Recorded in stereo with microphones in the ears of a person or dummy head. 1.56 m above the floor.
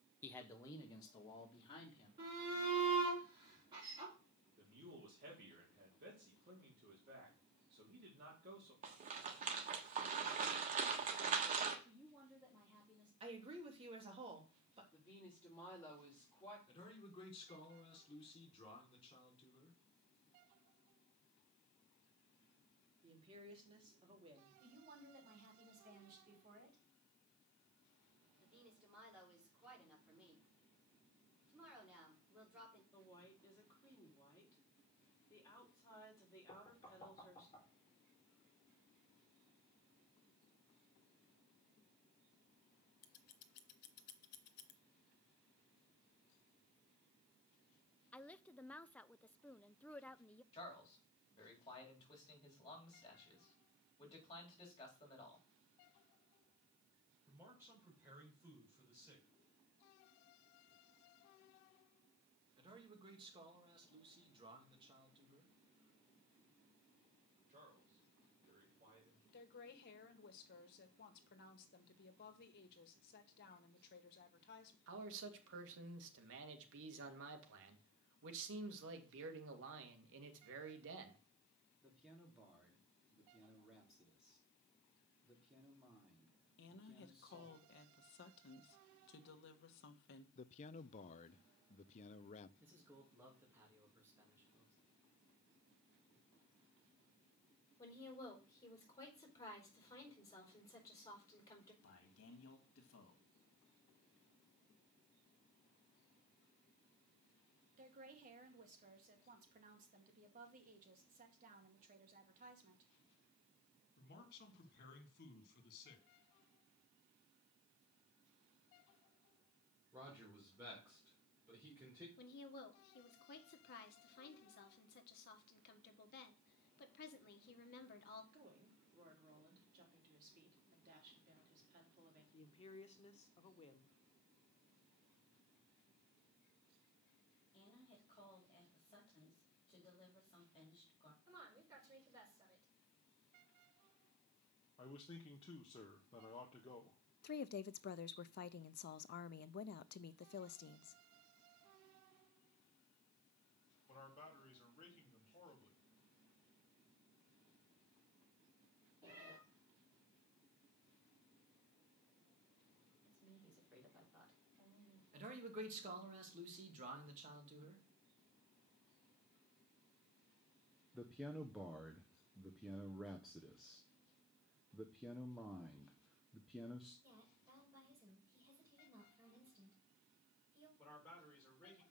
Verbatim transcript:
He had to lean against the wall behind him. The mule was heavier and had Betsy clinging to his back, so he did not go so far. Do you wonder that my happiness... I agree with you as a whole, but... The Venus de Milo is quite... And are you a great scholar? Asked Lucy, drawing the child to her. The imperiousness of a wind. Do you wonder that my happiness vanished before it? The Venus de Milo is quite enough for me. Tomorrow now, we'll drop in... The white is a queen white. The outsides of the outer petals are... I lifted the mouse out with a spoon and threw it out in the... Charles, very quiet and twisting his long mustaches, would decline to discuss them at all. Remarks on preparing food for the sick. And are you a great scholar? Asked Lucy, drawing the child to her. Charles, very quiet and... Their gray hair and whiskers at once pronounced them to be above the ages set down in the trader's advertisement. How are such persons to manage bees on my plan, which seems like bearding a lion in its very den? The piano bard, the piano rhapsodist, the piano mind. Anna had called at the Suttons to deliver something. The piano bard, the piano rap. Missus Gould loved the patio of her Spanish hills. When he awoke, he was quite surprised to find himself in such a soft and comfortable... By Daniel Defoe. Their gray hair and whiskers at once pronounced them to be above the ages set down in the trader's advertisement. Remarks on preparing food for the sick. Roger was vexed, but he continued... When he awoke, he was quite surprised to find himself in such a soft and comfortable bed, but presently he remembered all... Going, roared Roland, jumping to his feet and dashing down his pen full of ink. The imperiousness of a whim. Anna had called at the Suttons to deliver some finished garden. Come on, we've got to make the best of it. I was thinking too, sir, that I ought to go. Three of David's brothers were fighting in Saul's army and went out to meet the Philistines. But our batteries are raking them horribly. It's me he's afraid of, I thought. And are you a great scholar? Asked Lucy, drawing the child to her. The piano bard, the piano rhapsodist, the piano mind, the piano... Yet, bowed by his oath, he hesitated not for an instant. He... But our batteries are raking...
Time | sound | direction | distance
0.2 | a man speaking | 10° left (ahead or behind) | 1.1 m
2.2 | a shout | 25° right (ahead or behind) | 4 m
4.6 | a man speaking | 45° right (ahead or behind) | 3.5 m
8.8 | a rattle | 45° right (ahead or behind) | 1.3 m
11.8 | a woman speaking | 10° right (ahead or behind) | 2.5 m
13.2 | a woman speaking | 30° right (ahead or behind) | 2.5 m
14.9 | a woman speaking | 10° left (ahead or behind) | 5 m
16.7 | a man speaking | 25° left (ahead or behind) | 4 m
23.0 | a woman speaking | 30° right (ahead or behind) | 2.5 m
24.6 | a woman speaking | 50° right (ahead or behind) | 4 m
28.4 | a woman speaking | 5° right (ahead or behind) | 4.5 m
32.9 | a woman speaking | 15° left (ahead or behind) | 4 m
36.5 | knocking | 30° left (ahead or behind) | 4 m
43.0 | scissors | 45° left (ahead or behind) | 0.7 m
48.1 | a woman speaking | 5° left (ahead or behind) | 0.6 m
50.5 | a man speaking | 25° left (ahead or behind) | 4 m
57.3 | a man speaking | 15° right (ahead or behind) | 5 m
62.6 | a man speaking | 25° right (ahead or behind) | 2.5 m
67.5 | a man speaking | 40° right (ahead or behind) | 4.5 m
69.3 | a woman speaking | 55° left (ahead or behind) | 1.8 m
74.9 | a man speaking | 70° right (ahead or behind) | 1.9 m
81.8 | a man speaking | 5° right (ahead or behind) | 3 m
86.6 | a woman speaking | 65° left (ahead or behind) | 1.2 m
90.3 | a man speaking | 35° left (ahead or behind) | 0.6 m
92.6 | a man speaking | 15° right (ahead or behind) | 3 m
97.8 | a woman speaking | 20° left (ahead or behind) | 4 m
101.8 | a man speaking | 75° left (ahead or behind) | 1.7 m
107.8 | a woman speaking | 45° right (ahead or behind) | 2.0 m
114.0 | a man speaking | 50° left (ahead or behind) | 2.5 m
119.9 | a man speaking | 15° right (ahead or behind) | 4.5 m
122.2 | a woman speaking | 50° left (ahead or behind) | 1.6 m
128.3 | a woman speaking | 50° right (ahead or behind) | 4 m
132.3 | a woman speaking | 30° left (ahead or behind) | 0.9 m
137.5 | a woman speaking | 25° left (ahead or behind) | 3.5 m
141.3 | a woman speaking | 20° right (ahead or behind) | 6 m
144.8 | a man speaking | 30° left (ahead or behind) | 1.1 m
147.2 | a woman speaking | 50° left (ahead or behind) | 0.5 m
153.9 | a man speaking | 35° left (ahead or behind) | 3 m
159.0 | a cat meowing | 20° right (ahead or behind) | 5.5 m
163.0 | a woman speaking | 10° right (ahead or behind) | 5 m
165.1 | a man speaking | 40° right (ahead or behind) | 2 m
170.9 | a man speaking | 5° right (ahead or behind) | 0.9 m
177.0 | a woman speaking | 15° right (ahead or behind) | 5.5 m
180.8 | a man speaking | 5° left (ahead or behind) | 4 m